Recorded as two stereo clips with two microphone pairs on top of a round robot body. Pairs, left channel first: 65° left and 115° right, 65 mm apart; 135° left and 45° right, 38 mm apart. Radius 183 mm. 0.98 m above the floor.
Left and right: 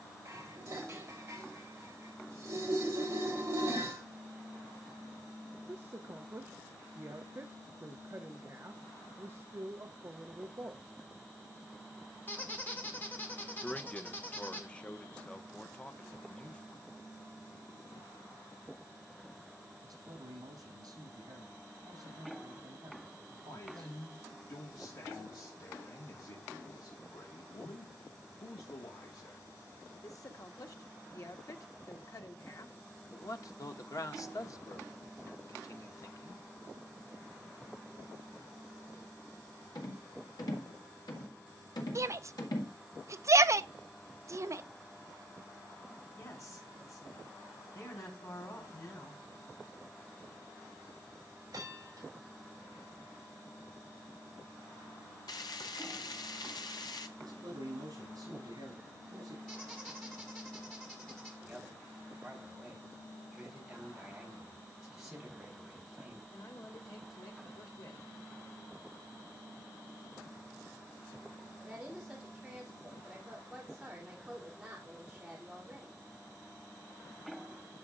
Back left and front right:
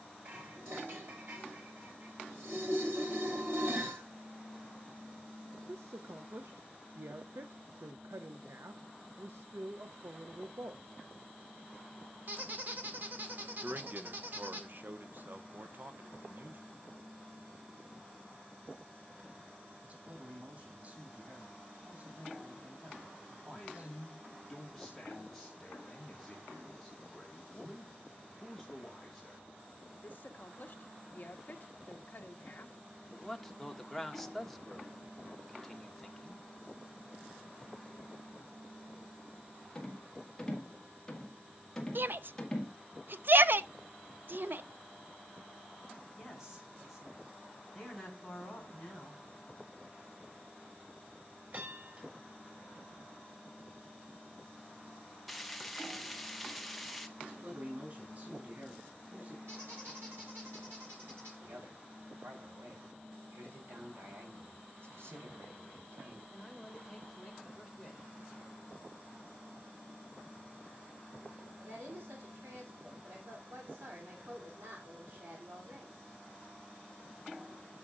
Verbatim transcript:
This accomplished, the outfit for cutting gas was still a formidable bulk. During dinner, Torres showed himself more talkative than usual. It's quite an emotional scene you have. Why then don't stand staring as if you was a brave woman? Who's the wiser? This accomplished, the outfit for cutting gas. What though the grass does grow? Continue thinking. Damn it! Damn it! Damn it! Yes, they are not far off now. It's quite an emotion to see you here. The other, farther away, drifted down diagonally, disintegrated away the flame. And I want to take to my cover with. I got into such a transport that I felt quite sorry my coat was not a little shabby already.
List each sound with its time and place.
0.2 s dishes clattering: 65° right, 3.5 m
5.7 s a woman speaking: 60° right, 0.6 m
12.3 s a squeak: straight ahead, 0.8 m
13.6 s a man speaking: 5° right, 0.6 m
19.8 s a man speaking: 95° right, 7.5 m
23.4 s a man speaking: 50° left, 1.5 m
30.0 s a woman speaking: 95° left, 1.2 m
33.1 s a man speaking: 50° left, 1.3 m
39.8 s a rattle: 60° left, 1.9 m
42.0 s a shout: 75° right, 0.6 m
46.2 s a woman speaking: 30° left, 4 m
51.5 s a bell: 80° right, 6 m
55.3 s frying: 50° left, 0.6 m
57.2 s a man speaking: 90° right, 6.5 m
59.5 s a squeak: 20° right, 0.9 m
61.4 s a man speaking: 30° right, 4 m
66.3 s a man speaking: 40° left, 3.5 m
71.6 s a woman speaking: 30° right, 2.5 m